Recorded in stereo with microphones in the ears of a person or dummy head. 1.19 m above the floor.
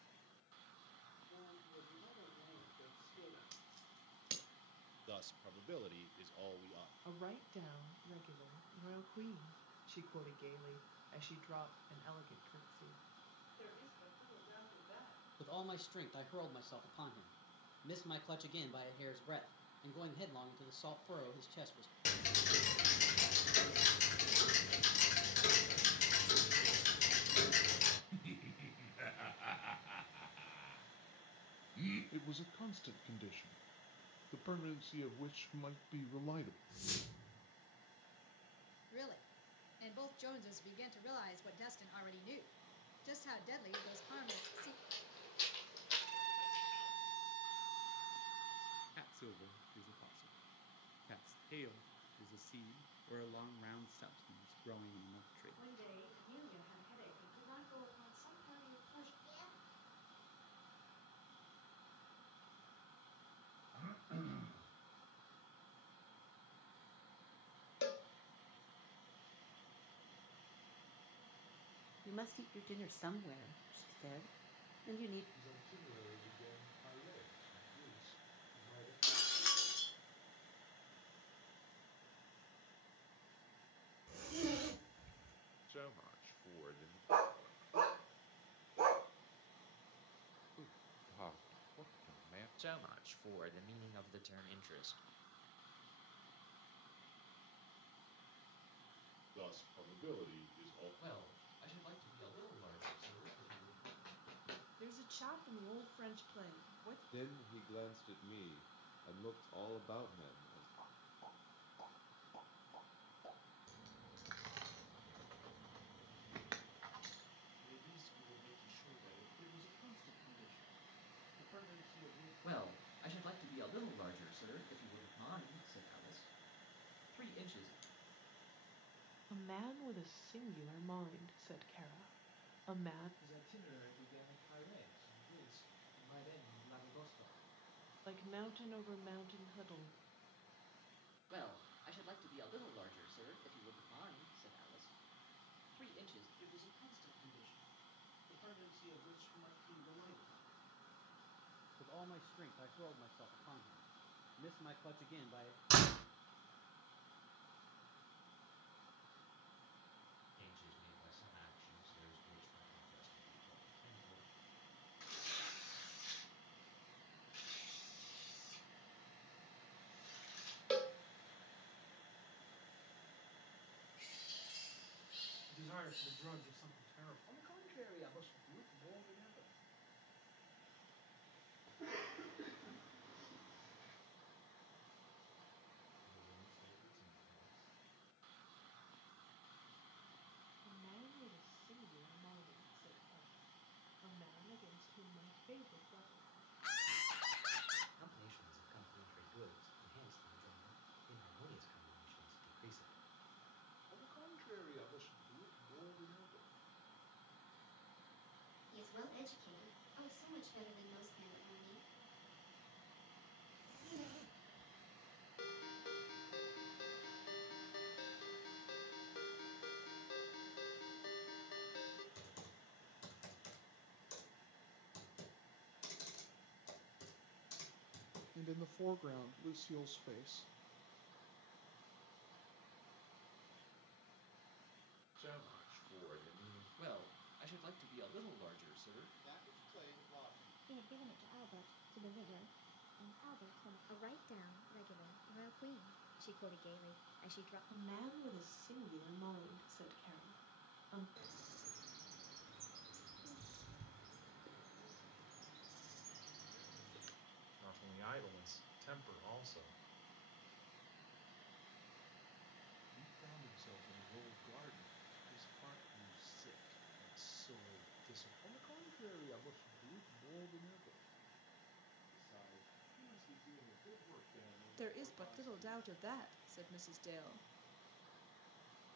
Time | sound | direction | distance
1.2 | a woman speaking | 55° left (ahead or behind) | 4 m
3.5 | scissors | 60° right (ahead or behind) | 1.5 m
5.1 | a man speaking | 50° right (ahead or behind) | 0.5 m
7.0 | a woman speaking | 55° right (ahead or behind) | 1.2 m
13.6 | a woman speaking | 60° left (ahead or behind) | 4 m
15.4 | a man speaking | 25° left (ahead or behind) | 1.1 m
22.1 | ticking | 40° left (ahead or behind) | 0.5 m
28.1 | laughter | 5° left (ahead or behind) | 1.4 m
32.1 | a man speaking | 30° left (ahead or behind) | 0.6 m
36.7 | a whoosh | 75° left (ahead or behind) | 2.5 m
38.9 | a woman speaking | 60° left (ahead or behind) | 0.8 m
43.7 | footsteps | 20° left (ahead or behind) | 2.5 m
45.9 | a violin | 60° right (ahead or behind) | 0.9 m
49.0 | a man speaking | 45° left (ahead or behind) | 0.5 m
55.6 | a woman speaking | 55° left (ahead or behind) | 4 m
59.2 | a child speaking | 30° left (ahead or behind) | 2.5 m
63.7 | throat clearing | 30° right (ahead or behind) | 1.4 m
67.8 | a cowbell | 60° left (ahead or behind) | 0.7 m
72.0 | a woman speaking | 10° left (ahead or behind) | 0.7 m
75.3 | a man speaking | 30° left (ahead or behind) | 3 m
79.0 | breaking glass | 60° left (ahead or behind) | 1.6 m
84.1 | a zipper | 55° right (ahead or behind) | 1.8 m
85.7 | a man speaking | 10° left (ahead or behind) | 0.6 m
87.1 | a dog barking | 45° right (ahead or behind) | 1.2 m
90.6 | a man speaking | 10° left (ahead or behind) | 0.6 m
92.6 | a man speaking | 75° right (ahead or behind) | 0.8 m
99.3 | a man speaking | 35° right (ahead or behind) | 2 m
101.0 | a man speaking | 30° left (ahead or behind) | 4 m
102.8 | running footsteps | 60° left (ahead or behind) | 4 m
104.8 | a woman speaking | 60° right (ahead or behind) | 1.4 m
107.1 | a man speaking | 30° left (ahead or behind) | 0.6 m
110.8 | a pop | 20° left (ahead or behind) | 3.5 m
113.7 | a dropped coin | 20° right (ahead or behind) | 0.6 m
117.6 | a man speaking | 45° right (ahead or behind) | 3 m
119.4 | a man speaking | 20° right (ahead or behind) | 1.5 m
122.4 | a man speaking | 65° left (ahead or behind) | 1.6 m
127.8 | a finger snap | 30° left (ahead or behind) | 1.9 m
129.3 | a woman speaking | 5° right (ahead or behind) | 0.7 m
133.2 | a man speaking | 85° left | 1.8 m
138.1 | a woman speaking | 10° right (ahead or behind) | 1.1 m
141.3 | a man speaking | 10° right (ahead or behind) | 2.5 m
146.4 | a man speaking | 40° left (ahead or behind) | 3 m
151.8 | a man speaking | 10° left (ahead or behind) | 0.8 m
155.7 | a door slam | 85° right | 0.8 m
160.4 | a man speaking | 25° left (ahead or behind) | 4 m
165.0 | tearing paper | 65° left (ahead or behind) | 3.5 m
170.7 | a cowbell | 5° left (ahead or behind) | 1.2 m
174.0 | a bird | 55° left (ahead or behind) | 2.5 m
175.5 | a man speaking | centre (ahead or behind) | 2 m
177.3 | a man speaking | 5° left (ahead or behind) | 2 m
181.7 | a cough | centre (ahead or behind) | 2.5 m
186.0 | a man speaking | 75° left (ahead or behind) | 3 m
190.7 | a woman speaking | 15° right (ahead or behind) | 1.9 m
196.6 | laughter | 70° left (ahead or behind) | 0.5 m
198.0 | a man speaking | 65° right (ahead or behind) | 1.6 m
203.9 | a man speaking | 5° left (ahead or behind) | 3 m
208.7 | a woman speaking | 60° left (ahead or behind) | 4 m
213.6 | a zipper | 45° right (ahead or behind) | 0.9 m
215.4 | a ringtone | 60° left (ahead or behind) | 0.9 m
222.2 | typing on a keyboard | 80° left | 3 m
228.3 | a woman speaking | 75° right (ahead or behind) | 0.5 m
235.2 | a man speaking | 15° right (ahead or behind) | 1.9 m
236.8 | a man speaking | 45° right (ahead or behind) | 1.5 m
239.2 | a man speaking | 30° left (ahead or behind) | 3 m
240.7 | a woman speaking | 35° right (ahead or behind) | 0.7 m
243.9 | a woman speaking | 40° left (ahead or behind) | 0.6 m
247.7 | a woman speaking | 65° right (ahead or behind) | 1.5 m
251.2 | a bird | 45° right (ahead or behind) | 0.8 m
257.6 | a man speaking | 85° right | 1.6 m
262.9 | a man speaking | centre (ahead or behind) | 1.9 m
268.4 | a man speaking | 20° left (ahead or behind) | 0.7 m
272.1 | a man speaking | 20° left (ahead or behind) | 2.0 m
274.8 | a woman speaking | 20° right (ahead or behind) | 0.7 m